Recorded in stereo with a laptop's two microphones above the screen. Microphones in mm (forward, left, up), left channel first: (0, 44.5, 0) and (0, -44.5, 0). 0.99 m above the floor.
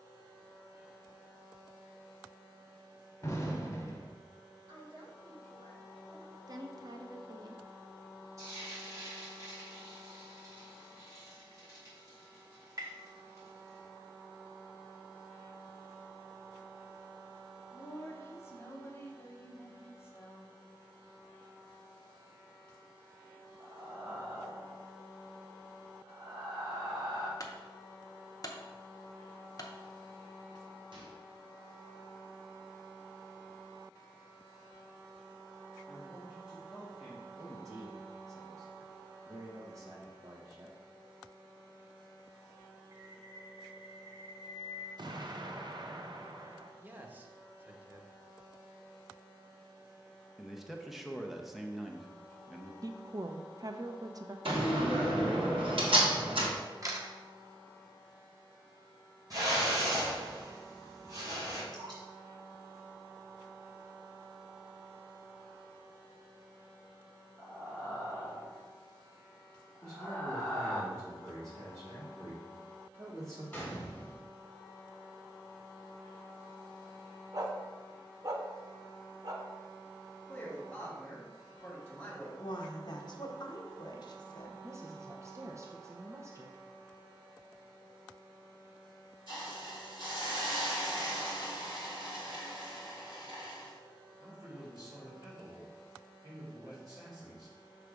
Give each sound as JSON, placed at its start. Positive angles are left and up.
{"t": 3.2, "sound": "an explosion", "side_deg": 35, "distance_m": 1.1}
{"t": 4.7, "sound": "a woman speaking", "side_deg": -75, "distance_m": 2.0}
{"t": 6.5, "sound": "a woman speaking", "side_deg": -50, "distance_m": 0.8}
{"t": 8.4, "sound": "frying", "side_deg": -35, "distance_m": 2.5}
{"t": 12.8, "sound": "tapping", "side_deg": -40, "distance_m": 0.8}
{"t": 17.7, "sound": "a woman speaking", "side_deg": 30, "distance_m": 0.8}
{"t": 23.6, "sound": "breathing", "side_deg": -55, "distance_m": 1.2}
{"t": 27.4, "sound": "a clunk", "side_deg": 40, "distance_m": 0.6}
{"t": 30.9, "sound": "a microwave", "side_deg": -60, "distance_m": 1.2}
{"t": 35.9, "sound": "a man speaking", "side_deg": -10, "distance_m": 1.2}
{"t": 37.4, "sound": "a man speaking", "side_deg": -40, "distance_m": 0.8}
{"t": 42.9, "sound": "a bird", "side_deg": -35, "distance_m": 1.3}
{"t": 45.0, "sound": "an explosion", "side_deg": -55, "distance_m": 0.7}
{"t": 46.8, "sound": "a man speaking", "side_deg": -20, "distance_m": 0.9}
{"t": 50.4, "sound": "a man speaking", "side_deg": -5, "distance_m": 0.7}
{"t": 52.8, "sound": "a woman speaking", "side_deg": -45, "distance_m": 0.6}
{"t": 54.5, "sound": "a door slam", "side_deg": -80, "distance_m": 1.4}
{"t": 56.8, "sound": "a camera shutter", "side_deg": -40, "distance_m": 0.9}
{"t": 59.3, "sound": "a whoosh", "side_deg": -45, "distance_m": 1.5}
{"t": 61.7, "sound": "dripping", "side_deg": -45, "distance_m": 2.5}
{"t": 67.4, "sound": "breathing", "side_deg": 15, "distance_m": 1.6}
{"t": 69.8, "sound": "a man speaking", "side_deg": -35, "distance_m": 3.0}
{"t": 73.5, "sound": "a gunshot", "side_deg": 15, "distance_m": 1.7}
{"t": 77.3, "sound": "a dog barking", "side_deg": -40, "distance_m": 0.7}
{"t": 80.3, "sound": "a man speaking", "side_deg": 10, "distance_m": 1.7}
{"t": 82.4, "sound": "a woman speaking", "side_deg": 55, "distance_m": 1.0}
{"t": 84.6, "sound": "a woman speaking", "side_deg": -35, "distance_m": 0.6}
{"t": 89.3, "sound": "a hiss", "side_deg": -65, "distance_m": 1.9}
{"t": 94.2, "sound": "a man speaking", "side_deg": -45, "distance_m": 3.0}